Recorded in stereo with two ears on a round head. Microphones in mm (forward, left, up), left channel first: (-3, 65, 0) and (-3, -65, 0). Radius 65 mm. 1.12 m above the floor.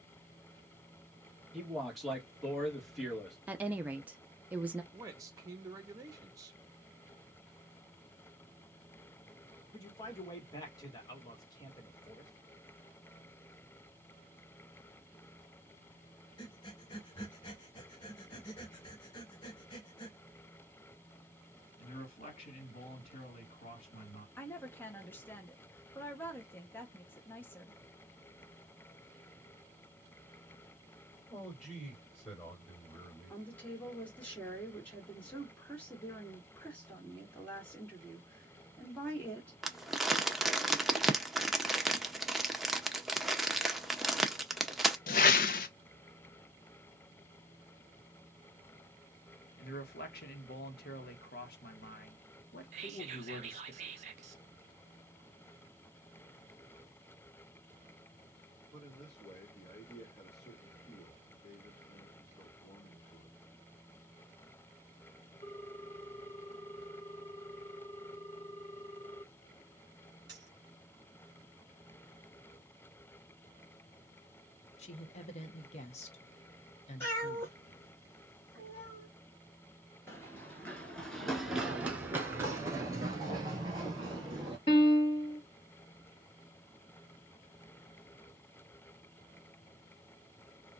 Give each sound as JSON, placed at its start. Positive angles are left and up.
{"t": 1.5, "sound": "a man speaking", "side_deg": 0, "distance_m": 1.6}
{"t": 3.5, "sound": "a woman speaking", "side_deg": -10, "distance_m": 0.6}
{"t": 4.9, "sound": "a man speaking", "side_deg": -25, "distance_m": 1.1}
{"t": 9.7, "sound": "a man speaking", "side_deg": 30, "distance_m": 1.6}
{"t": 16.4, "sound": "breathing", "side_deg": 30, "distance_m": 1.1}
{"t": 21.8, "sound": "a man speaking", "side_deg": 60, "distance_m": 2.0}
{"t": 24.4, "sound": "a woman speaking", "side_deg": 15, "distance_m": 0.9}
{"t": 31.3, "sound": "a man speaking", "side_deg": 10, "distance_m": 2.5}
{"t": 33.3, "sound": "a woman speaking", "side_deg": 10, "distance_m": 2.0}
{"t": 39.6, "sound": "crumpling", "side_deg": 0, "distance_m": 0.6}
{"t": 45.1, "sound": "a whoosh", "side_deg": 65, "distance_m": 0.6}
{"t": 49.6, "sound": "a man speaking", "side_deg": 75, "distance_m": 1.1}
{"t": 52.7, "sound": "whispering", "side_deg": -50, "distance_m": 0.8}
{"t": 58.7, "sound": "a man speaking", "side_deg": 20, "distance_m": 1.8}
{"t": 65.4, "sound": "a ringtone", "side_deg": 15, "distance_m": 1.9}
{"t": 70.3, "sound": "a dropped coin", "side_deg": -30, "distance_m": 2.0}
{"t": 74.8, "sound": "a woman speaking", "side_deg": 50, "distance_m": 1.0}
{"t": 77.0, "sound": "a cat meowing", "side_deg": 15, "distance_m": 2.5}
{"t": 80.1, "sound": "running footsteps", "side_deg": 20, "distance_m": 1.3}
{"t": 84.7, "sound": "a piano", "side_deg": 40, "distance_m": 1.6}